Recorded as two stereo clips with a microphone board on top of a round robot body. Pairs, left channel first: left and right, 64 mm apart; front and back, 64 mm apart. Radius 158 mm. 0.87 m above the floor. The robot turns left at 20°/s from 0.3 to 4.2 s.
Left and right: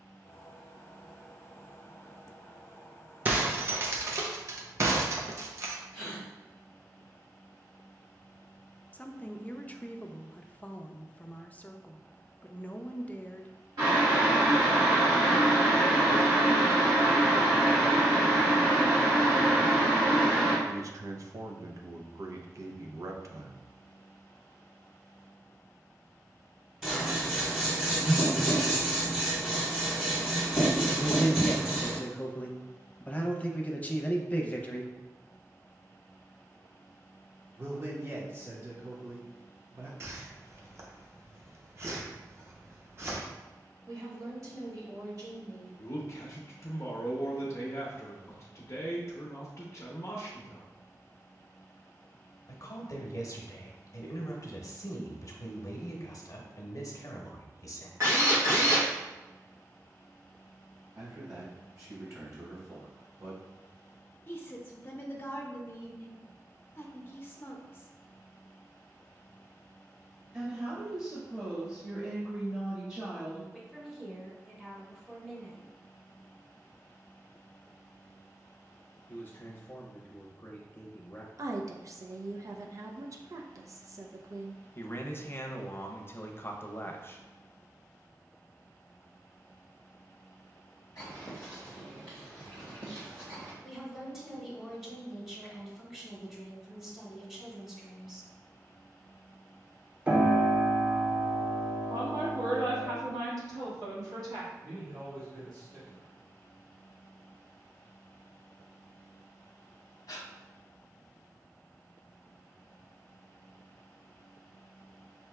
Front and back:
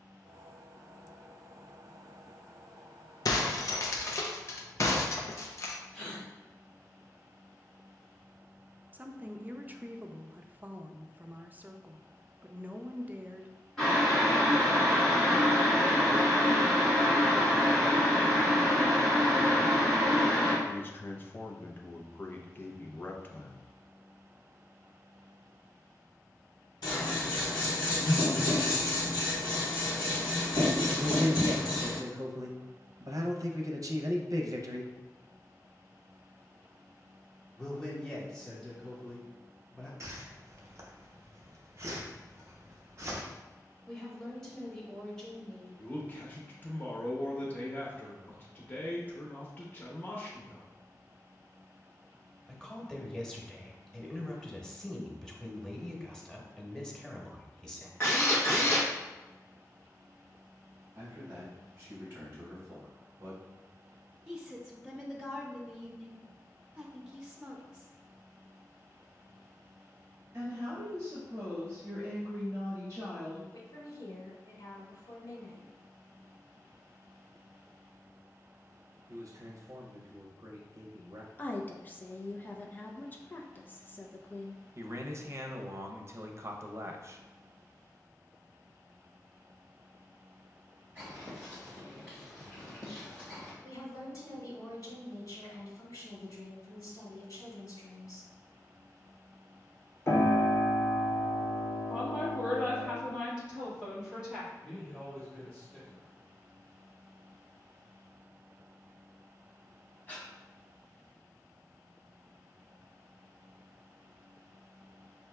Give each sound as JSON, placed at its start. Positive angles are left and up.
{"t": 3.2, "sound": "breaking glass", "azimuth_deg": -25, "distance_m": 0.6}
{"t": 5.9, "sound": "a gasp", "azimuth_deg": -75, "distance_m": 0.8}
{"t": 8.9, "sound": "a woman speaking", "azimuth_deg": 140, "distance_m": 0.6}
{"t": 13.8, "sound": "boiling", "azimuth_deg": -85, "distance_m": 2.0}
{"t": 20.6, "sound": "a man speaking", "azimuth_deg": -60, "distance_m": 0.6}
{"t": 26.8, "sound": "scissors", "azimuth_deg": -10, "distance_m": 1.7}
{"t": 31.0, "sound": "a man speaking", "azimuth_deg": 155, "distance_m": 0.7}
{"t": 37.6, "sound": "a man speaking", "azimuth_deg": -75, "distance_m": 1.0}
{"t": 40.0, "sound": "a whoosh", "azimuth_deg": -135, "distance_m": 0.7}
{"t": 43.9, "sound": "a woman speaking", "azimuth_deg": -80, "distance_m": 1.9}
{"t": 45.8, "sound": "a man speaking", "azimuth_deg": 55, "distance_m": 0.8}
{"t": 52.5, "sound": "a woman speaking", "azimuth_deg": 80, "distance_m": 1.1}
{"t": 58.0, "sound": "a drill", "azimuth_deg": -55, "distance_m": 1.2}
{"t": 61.0, "sound": "a man speaking", "azimuth_deg": -125, "distance_m": 1.5}
{"t": 64.3, "sound": "a woman speaking", "azimuth_deg": 105, "distance_m": 0.9}
{"t": 70.3, "sound": "a woman speaking", "azimuth_deg": -135, "distance_m": 1.5}
{"t": 73.5, "sound": "a woman speaking", "azimuth_deg": -5, "distance_m": 1.4}
{"t": 79.1, "sound": "a man speaking", "azimuth_deg": 145, "distance_m": 0.6}
{"t": 81.4, "sound": "a woman speaking", "azimuth_deg": -60, "distance_m": 0.6}
{"t": 84.8, "sound": "a man speaking", "azimuth_deg": 140, "distance_m": 0.7}
{"t": 91.0, "sound": "footsteps", "azimuth_deg": 120, "distance_m": 1.0}
{"t": 93.6, "sound": "a woman speaking", "azimuth_deg": -10, "distance_m": 2.0}
{"t": 100.1, "sound": "a piano", "azimuth_deg": -30, "distance_m": 1.0}
{"t": 101.9, "sound": "a woman speaking", "azimuth_deg": -105, "distance_m": 1.7}
{"t": 104.6, "sound": "a man speaking", "azimuth_deg": -80, "distance_m": 2.0}
{"t": 110.1, "sound": "breathing", "azimuth_deg": 65, "distance_m": 0.6}